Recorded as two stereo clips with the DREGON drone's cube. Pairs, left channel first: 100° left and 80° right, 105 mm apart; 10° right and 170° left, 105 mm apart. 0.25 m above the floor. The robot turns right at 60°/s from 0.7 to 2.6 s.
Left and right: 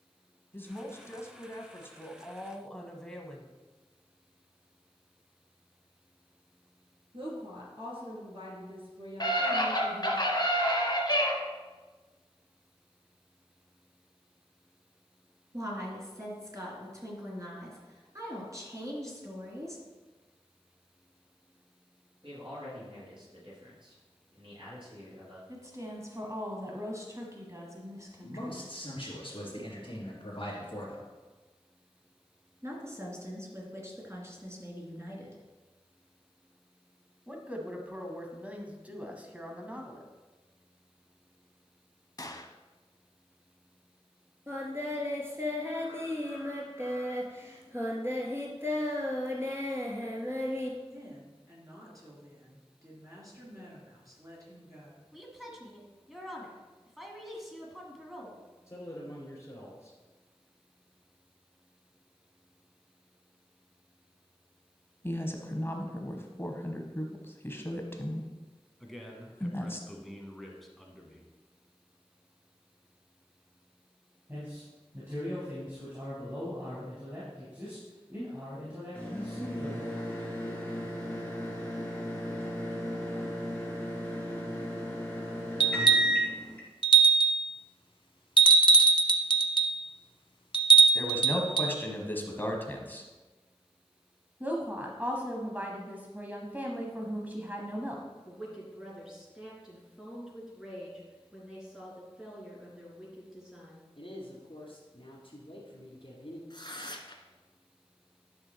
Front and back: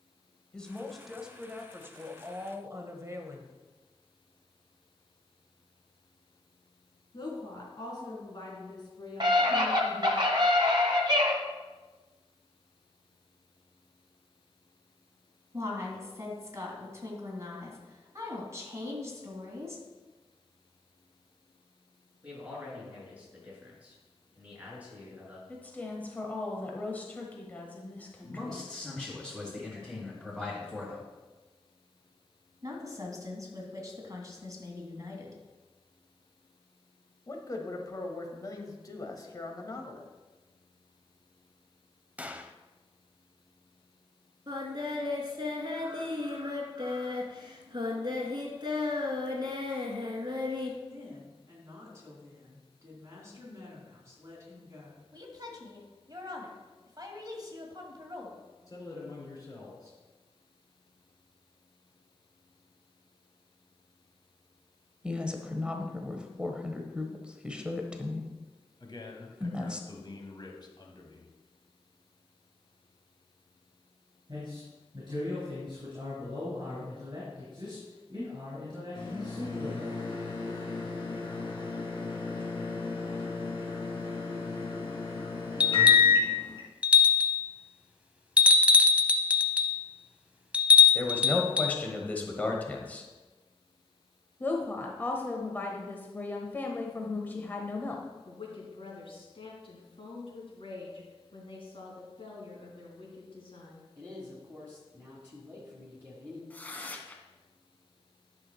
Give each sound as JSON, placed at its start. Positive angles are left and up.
{"t": 0.5, "sound": "a woman speaking", "azimuth_deg": 60, "distance_m": 1.2}
{"t": 7.1, "sound": "a woman speaking", "azimuth_deg": -55, "distance_m": 3.5}
{"t": 9.2, "sound": "a scream", "azimuth_deg": 135, "distance_m": 1.7}
{"t": 15.5, "sound": "a woman speaking", "azimuth_deg": -135, "distance_m": 2.5}
{"t": 22.2, "sound": "a man speaking", "azimuth_deg": -115, "distance_m": 4.5}
{"t": 25.5, "sound": "a woman speaking", "azimuth_deg": -70, "distance_m": 1.3}
{"t": 28.2, "sound": "a man speaking", "azimuth_deg": 75, "distance_m": 2.5}
{"t": 32.6, "sound": "a woman speaking", "azimuth_deg": -140, "distance_m": 2.0}
{"t": 37.3, "sound": "a man speaking", "azimuth_deg": -15, "distance_m": 1.2}
{"t": 42.2, "sound": "a gunshot", "azimuth_deg": 100, "distance_m": 0.6}
{"t": 44.5, "sound": "singing", "azimuth_deg": -145, "distance_m": 1.6}
{"t": 50.9, "sound": "a woman speaking", "azimuth_deg": -135, "distance_m": 3.0}
{"t": 55.1, "sound": "a woman speaking", "azimuth_deg": -170, "distance_m": 1.7}
{"t": 58.7, "sound": "a man speaking", "azimuth_deg": 35, "distance_m": 3.0}
{"t": 65.0, "sound": "a woman speaking", "azimuth_deg": 105, "distance_m": 1.0}
{"t": 68.8, "sound": "a man speaking", "azimuth_deg": 10, "distance_m": 1.5}
{"t": 74.3, "sound": "a man speaking", "azimuth_deg": -140, "distance_m": 4.0}
{"t": 79.0, "sound": "a microwave", "azimuth_deg": 25, "distance_m": 2.5}
{"t": 85.6, "sound": "a bell", "azimuth_deg": 95, "distance_m": 0.5}
{"t": 91.0, "sound": "a man speaking", "azimuth_deg": 50, "distance_m": 1.2}
{"t": 94.4, "sound": "a woman speaking", "azimuth_deg": -45, "distance_m": 0.9}
{"t": 98.2, "sound": "a woman speaking", "azimuth_deg": 5, "distance_m": 3.5}
{"t": 104.0, "sound": "a man speaking", "azimuth_deg": 100, "distance_m": 1.7}
{"t": 106.5, "sound": "tearing paper", "azimuth_deg": 60, "distance_m": 1.0}